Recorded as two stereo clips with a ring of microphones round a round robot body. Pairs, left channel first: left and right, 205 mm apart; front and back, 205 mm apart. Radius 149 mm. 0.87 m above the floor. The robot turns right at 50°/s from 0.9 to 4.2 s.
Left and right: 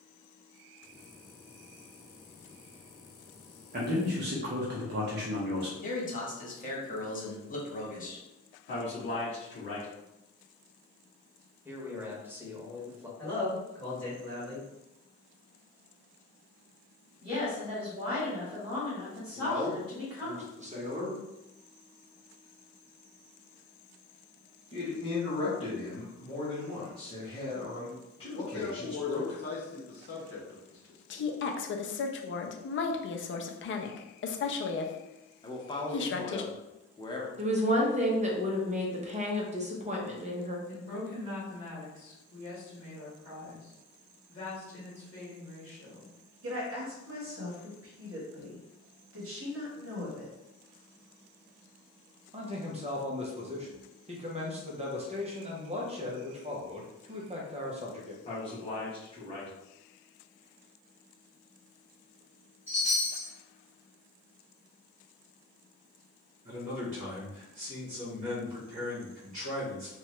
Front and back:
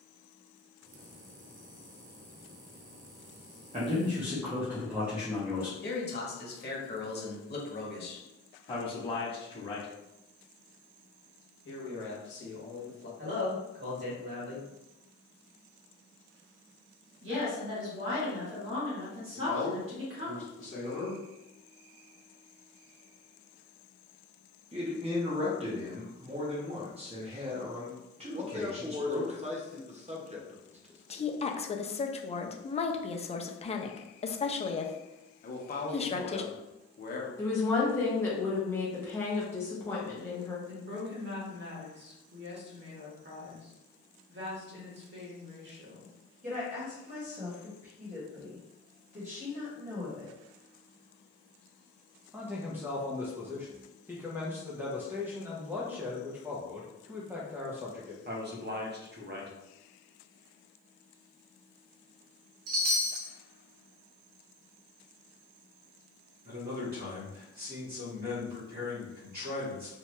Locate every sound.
3.7 s a man speaking: 125° right, 0.6 m; by 5.7 s 100° right, 0.6 m
5.8 s a man speaking: 40° left, 1.3 m
8.7 s a man speaking: 65° left, 1.1 m
11.7 s a man speaking: 10° right, 1.0 m
13.2 s a man speaking: 160° left, 1.6 m
17.2 s a woman speaking: 160° right, 1.6 m
19.4 s a man speaking: 45° right, 1.0 m
24.7 s a man speaking: 140° left, 0.8 m
28.3 s a man speaking: 125° left, 0.9 m
31.1 s a woman speaking: 65° left, 0.6 m
35.4 s a man speaking: 25° left, 0.9 m
37.4 s a woman speaking: 70° right, 0.7 m
40.7 s a woman speaking: 150° left, 1.3 m
46.4 s a woman speaking: 120° right, 1.0 m
52.3 s a man speaking: 110° right, 0.5 m
58.2 s a man speaking: 155° left, 0.9 m
62.7 s a chime: 175° left, 0.7 m
66.5 s a man speaking: 140° right, 1.1 m